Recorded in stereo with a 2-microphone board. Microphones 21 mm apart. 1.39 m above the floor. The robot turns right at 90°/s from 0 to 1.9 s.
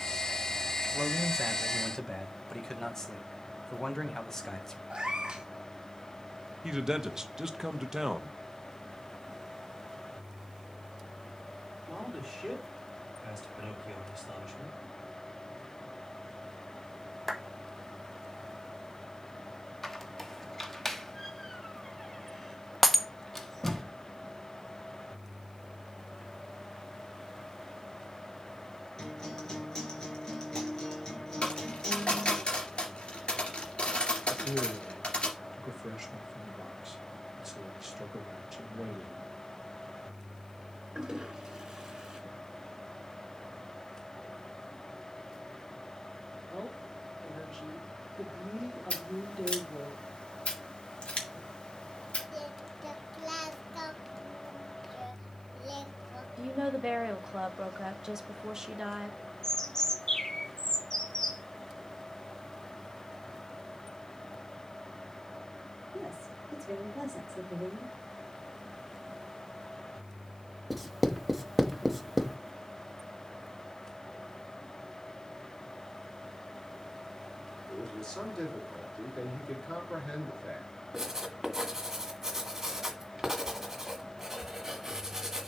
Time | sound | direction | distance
0.9 | a man speaking | 60° right | 1.4 m
4.9 | a cat meowing | 50° right (ahead or behind) | 1.2 m
6.6 | a man speaking | 35° right (ahead or behind) | 1.0 m
11.9 | a man speaking | 10° left (ahead or behind) | 3.5 m
17.3 | a clap | 5° right (ahead or behind) | 1.3 m
19.8 | a squeak | 15° left (ahead or behind) | 1.0 m
22.8 | breaking glass | 5° right (ahead or behind) | 0.5 m
29.0 | a guitar | 25° left (ahead or behind) | 3 m
31.4 | a dropped coin | 60° left (ahead or behind) | 2.5 m
34.3 | a man speaking | 5° right (ahead or behind) | 1.7 m
41.0 | a toilet flushing | 35° right (ahead or behind) | 1.8 m
46.5 | a woman speaking | 20° left (ahead or behind) | 2.5 m
48.9 | scissors | 65° left (ahead or behind) | 1.8 m
52.3 | singing | 10° left (ahead or behind) | 0.9 m
56.4 | a woman speaking | 20° right (ahead or behind) | 0.8 m
59.4 | a bird | 35° left (ahead or behind) | 1.3 m
65.9 | a woman speaking | 5° left (ahead or behind) | 3.5 m
70.7 | writing | 5° right (ahead or behind) | 0.7 m
77.7 | a man speaking | 25° left (ahead or behind) | 3 m
80.9 | writing | 20° right (ahead or behind) | 1.6 m